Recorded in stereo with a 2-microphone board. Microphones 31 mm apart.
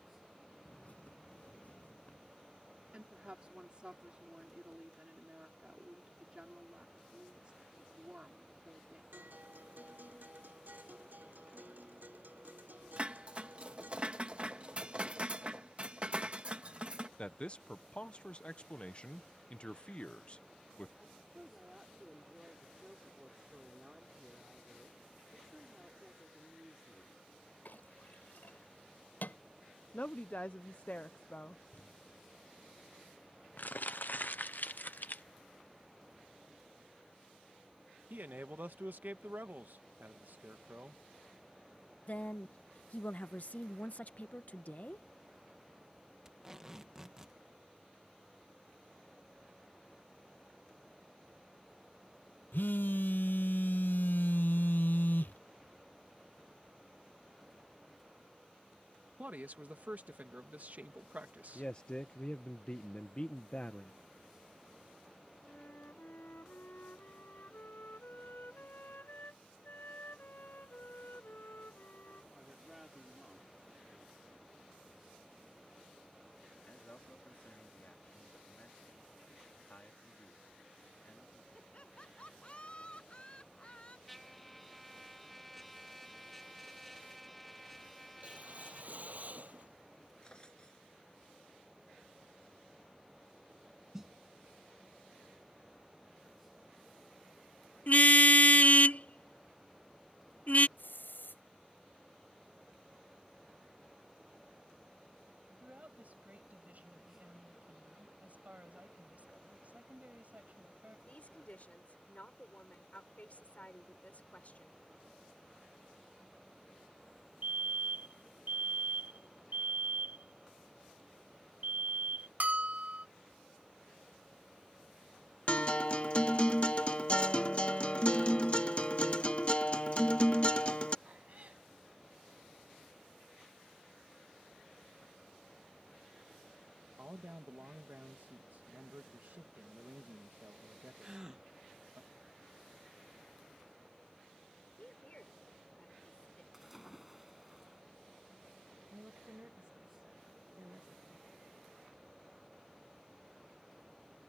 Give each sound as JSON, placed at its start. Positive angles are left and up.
{"t": 0.7, "sound": "a bird", "side_deg": 45}
{"t": 2.9, "sound": "a woman speaking", "side_deg": -35}
{"t": 9.1, "sound": "a guitar", "side_deg": -80}
{"t": 13.0, "sound": "dishes clattering", "side_deg": -40}
{"t": 17.2, "sound": "a man speaking", "side_deg": 35}
{"t": 21.0, "sound": "a woman speaking", "side_deg": -20}
{"t": 27.6, "sound": "a clink", "side_deg": 65}
{"t": 29.9, "sound": "a woman speaking", "side_deg": 45}
{"t": 31.7, "sound": "crumpling", "side_deg": 65}
{"t": 38.1, "sound": "a man speaking", "side_deg": -75}
{"t": 42.1, "sound": "a woman speaking", "side_deg": 50}
{"t": 46.2, "sound": "tape being pulled", "side_deg": -15}
{"t": 52.5, "sound": "a phone buzzing", "side_deg": 80}
{"t": 59.2, "sound": "a man speaking", "side_deg": -60}
{"t": 61.5, "sound": "a man speaking", "side_deg": 30}
{"t": 65.4, "sound": "a flute", "side_deg": 70}
{"t": 72.3, "sound": "a woman speaking", "side_deg": -5}
{"t": 76.7, "sound": "a man speaking", "side_deg": 55}
{"t": 81.5, "sound": "laughter", "side_deg": 35}
{"t": 84.1, "sound": "a trumpet", "side_deg": 0}
{"t": 88.2, "sound": "a whoosh", "side_deg": -55}
{"t": 90.2, "sound": "a drawer", "side_deg": 25}
{"t": 93.9, "sound": "a snare drum", "side_deg": -15}
{"t": 97.9, "sound": "a car horn", "side_deg": 55}
{"t": 100.8, "sound": "a hiss", "side_deg": 75}
{"t": 105.6, "sound": "a woman speaking", "side_deg": -50}
{"t": 111.1, "sound": "a woman speaking", "side_deg": 50}
{"t": 117.4, "sound": "a fire alarm", "side_deg": -65}
{"t": 122.4, "sound": "a bell", "side_deg": -55}
{"t": 125.5, "sound": "a guitar", "side_deg": 40}
{"t": 131.1, "sound": "a cat meowing", "side_deg": -50}
{"t": 137.0, "sound": "a man speaking", "side_deg": -85}
{"t": 141.0, "sound": "a gasp", "side_deg": -25}
{"t": 144.8, "sound": "a woman speaking", "side_deg": 40}
{"t": 146.5, "sound": "a splash", "side_deg": -5}
{"t": 148.9, "sound": "a woman speaking", "side_deg": -50}